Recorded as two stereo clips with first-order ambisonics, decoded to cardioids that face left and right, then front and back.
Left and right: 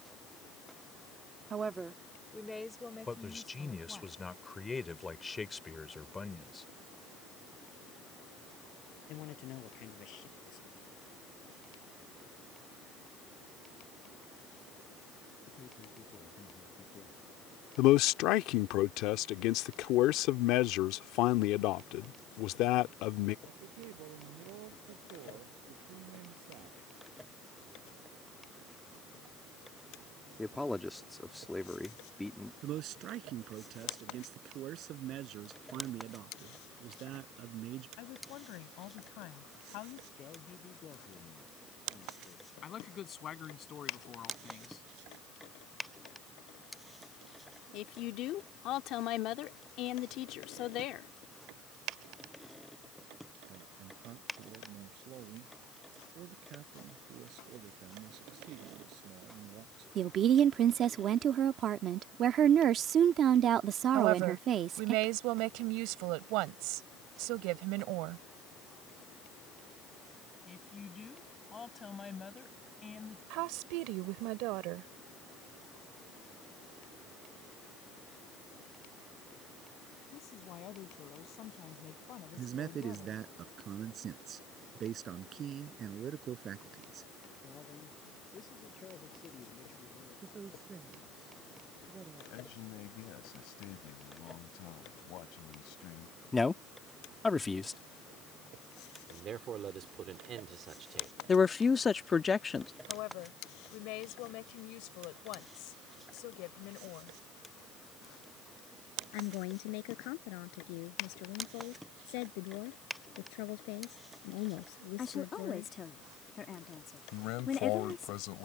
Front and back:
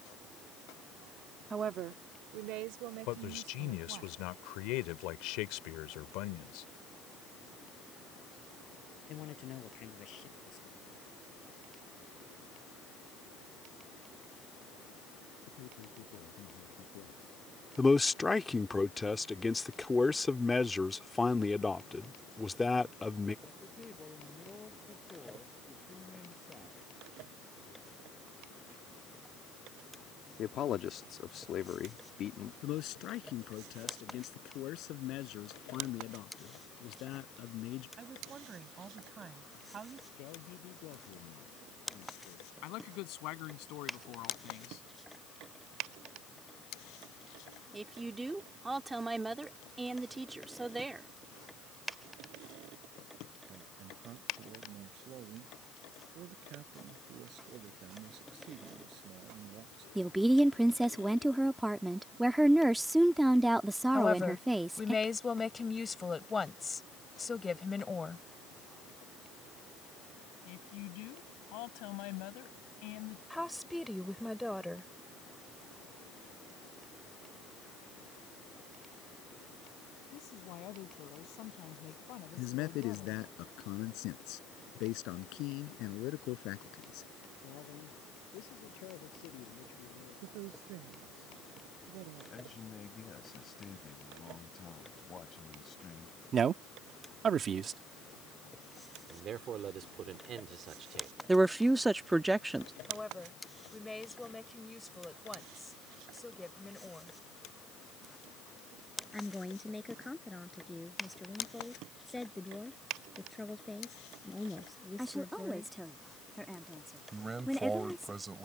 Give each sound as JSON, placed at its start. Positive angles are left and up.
{"t": 1.5, "sound": "a woman speaking", "azimuth_deg": -120}
{"t": 3.1, "sound": "a man speaking", "azimuth_deg": 15}
{"t": 9.1, "sound": "a man speaking", "azimuth_deg": 50}
{"t": 15.4, "sound": "a man speaking", "azimuth_deg": 20}
{"t": 17.8, "sound": "a man speaking", "azimuth_deg": 80}
{"t": 23.4, "sound": "a man speaking", "azimuth_deg": -80}
{"t": 30.4, "sound": "a man speaking", "azimuth_deg": 5}
{"t": 32.6, "sound": "a man speaking", "azimuth_deg": -45}
{"t": 38.0, "sound": "a woman speaking", "azimuth_deg": 115}
{"t": 40.2, "sound": "a man speaking", "azimuth_deg": 30}
{"t": 42.6, "sound": "a man speaking", "azimuth_deg": 30}
{"t": 47.7, "sound": "a woman speaking", "azimuth_deg": 105}
{"t": 53.5, "sound": "a man speaking", "azimuth_deg": -135}
{"t": 60.0, "sound": "a woman speaking", "azimuth_deg": -100}
{"t": 63.9, "sound": "a woman speaking", "azimuth_deg": -75}
{"t": 70.5, "sound": "a woman speaking", "azimuth_deg": 20}
{"t": 73.3, "sound": "a woman speaking", "azimuth_deg": -90}
{"t": 80.1, "sound": "a woman speaking", "azimuth_deg": 40}
{"t": 82.3, "sound": "a man speaking", "azimuth_deg": -30}
{"t": 87.4, "sound": "a man speaking", "azimuth_deg": 25}
{"t": 90.2, "sound": "a woman speaking", "azimuth_deg": -160}
{"t": 92.3, "sound": "a man speaking", "azimuth_deg": 65}
{"t": 96.3, "sound": "a man speaking", "azimuth_deg": 160}
{"t": 99.1, "sound": "a man speaking", "azimuth_deg": -135}
{"t": 101.3, "sound": "a woman speaking", "azimuth_deg": 120}
{"t": 102.9, "sound": "a woman speaking", "azimuth_deg": 85}
{"t": 109.1, "sound": "a woman speaking", "azimuth_deg": 85}
{"t": 115.0, "sound": "a woman speaking", "azimuth_deg": 95}
{"t": 117.1, "sound": "a man speaking", "azimuth_deg": 105}